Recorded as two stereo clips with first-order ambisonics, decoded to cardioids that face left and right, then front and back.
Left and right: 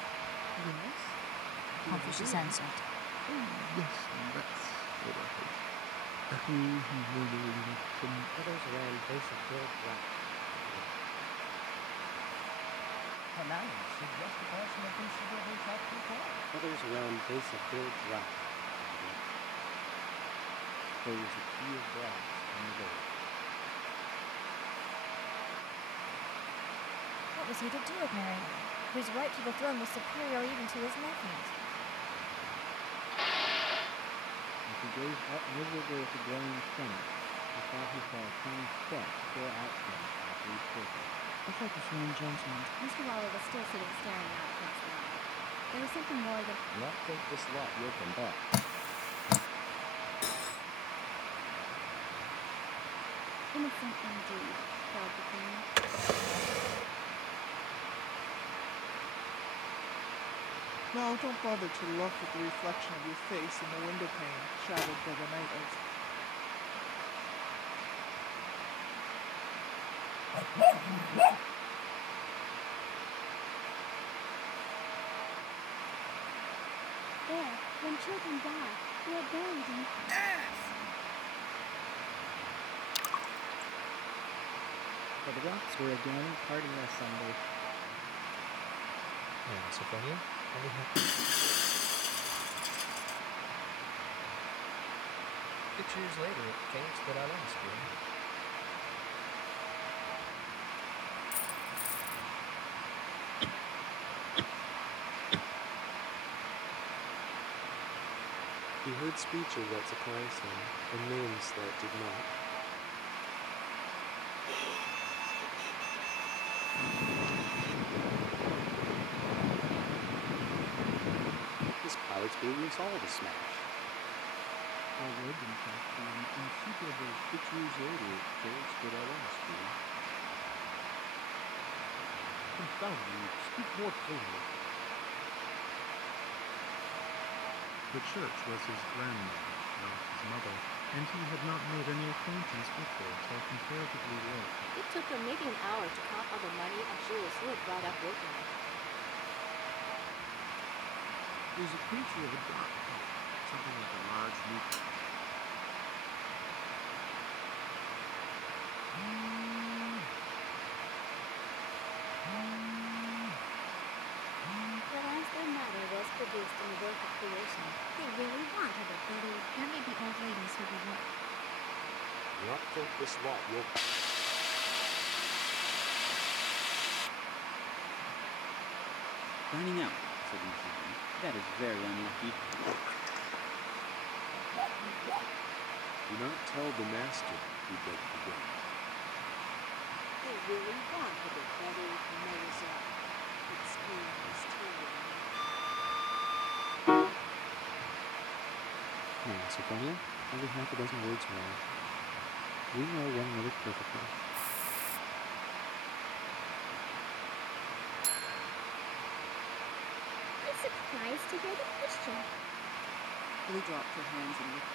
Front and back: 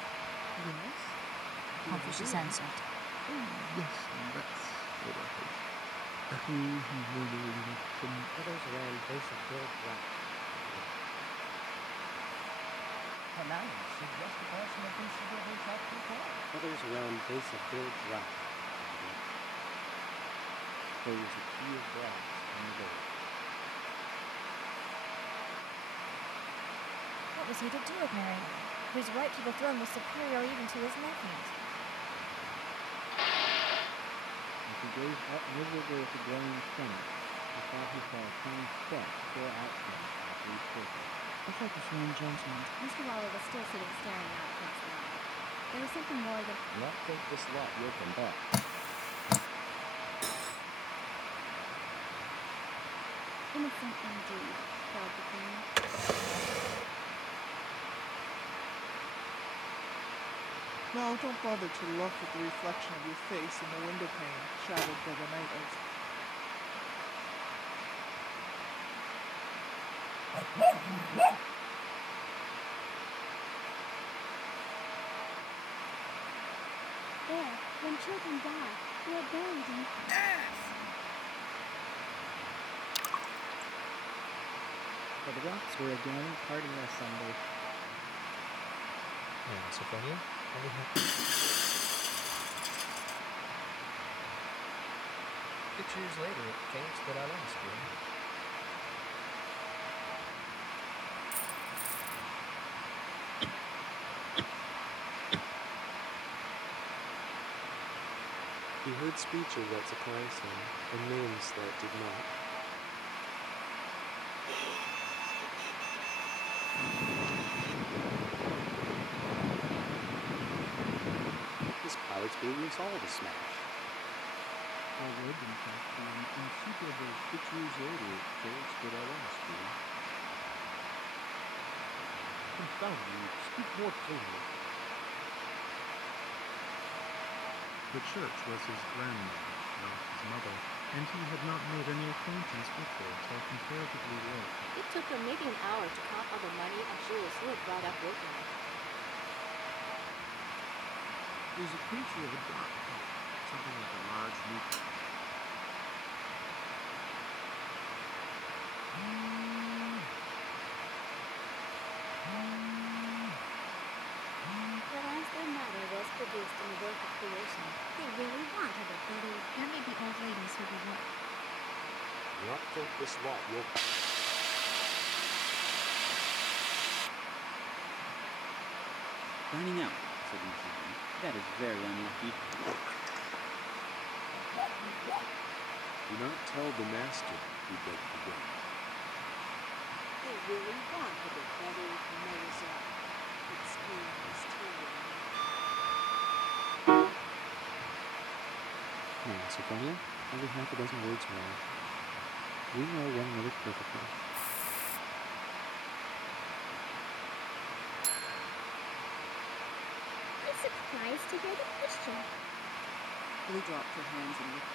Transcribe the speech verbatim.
Yes? Confucius answered. Yes, that's all right. Others around basic build black. Now, suggest a person of considerable self-control. Others around basic build black. There was a key of brass on the door. What was he to do with Mary, whose right to the throne was superior even to his nephew's? As he gazed up miserably at the glowing stomach, he thought he saw a tiny speck pour out from it at these circles. I felt the same judgment. Mister Waller was still sitting staring out across the lawn. There was something more than... Not think this lot will come back. Innocent indeed, growled the Queen. No, don't bother to look at the reflection of your face in the window pane, shadowed by the night lights. There, when children die, they are buried in... But the rocks were again parting asunder. And Sophronia, all we have... Six years later, it changed that I lost you. He heard speeches that surprised him, and names that did not. This pilot's beating us all to smash. Paul read himself to an insuperable six years later, Felix did I last you. Confound you, speak more plainly. The church was his grandmother, not his mother, and he had not made any acquaintance with her until comparatively late. It took him maybe an hour to count all the money and jewels he had brought up with him. He was a creature of a dark color, something like a large meat. Produced in the work of creation. They really want other people. There may be old ladies who will work. Do not think this lot will... Dining out, said Missus Lee. That is very unlucky. Do not tell the master who begged the game. They really want a bit better mademoiselle. It's good, Miss Taylor. Now, Sophronia, only half a dozen words more. We know one another perfectly. I'm surprised to hear the question. Lily dropped her hands and looked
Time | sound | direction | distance
0.6 | a woman speaking | 90° right | ?
1.9 | a woman speaking | 115° left | ?
3.3 | a man speaking | 100° right | ?
8.4 | a man speaking | 90° right | ?
13.4 | a man speaking | 135° left | ?
16.5 | a man speaking | 85° right | ?
21.1 | a man speaking | 165° left | ?
27.4 | a woman speaking | 155° left | ?
33.1 | dishes clattering | 15° left | ?
34.7 | a man speaking | 175° left | ?
41.5 | a woman speaking | 155° left | ?
42.8 | a woman speaking | 85° right | ?
46.7 | a man speaking | straight behind | ?
48.5 | dripping | 65° left | ?
50.2 | cutlery clinking | 105° left | ?
53.5 | a woman speaking | 130° right | ?
55.8 | a drawer | 120° right | ?
60.9 | a woman speaking | 105° left | ?
64.8 | knocking | 155° left | ?
70.3 | a dog barking | 90° left | ?
77.3 | a woman speaking | 30° left | ?
80.0 | a shout | 15° right | ?
83.0 | a splash | 80° left | ?
85.3 | a man speaking | 110° right | ?
89.5 | a man speaking | 45° right | ?
91.0 | breaking glass | 55° left | ?
95.8 | a man speaking | 95° right | ?
101.3 | a dropped coin | 105° left | ?
103.4 | a whoosh | 115° right | ?
108.8 | a man speaking | 165° right | ?
114.5 | a violin | 135° right | ?
116.8 | snoring | 70° left | ?
121.8 | a man speaking | 105° right | ?
125.0 | a man speaking | 5° left | ?
127.3 | a man speaking | 65° right | ?
132.5 | a man speaking | 155° left | ?
137.9 | a man speaking | 50° left | ?
144.8 | a woman speaking | 165° right | ?
151.6 | a man speaking | 100° right | ?
154.7 | a clap | 140° right | ?
158.9 | a phone buzzing | 15° left | ?
164.9 | a woman speaking | 100° left | ?
168.0 | a woman speaking | 120° left | ?
169.6 | a woman speaking | 35° right | ?
172.3 | a man speaking | 105° right | ?
173.8 | a hiss | 150° left | ?
179.5 | a man speaking | 115° left | ?
182.5 | a squeak | 80° left | ?
184.3 | a dog barking | 45° right | ?
186.1 | a man speaking | 20° left | ?
190.2 | a woman speaking | 70° left | ?
195.3 | a flute | 175° left | ?
196.9 | a piano | 165° left | ?
199.2 | a man speaking | 145° left | ?
204.3 | a hiss | 45° right | ?
208.0 | a buzzer | 130° right | ?
210.4 | a woman speaking | 20° right | ?
213.5 | a woman speaking | 15° left | ?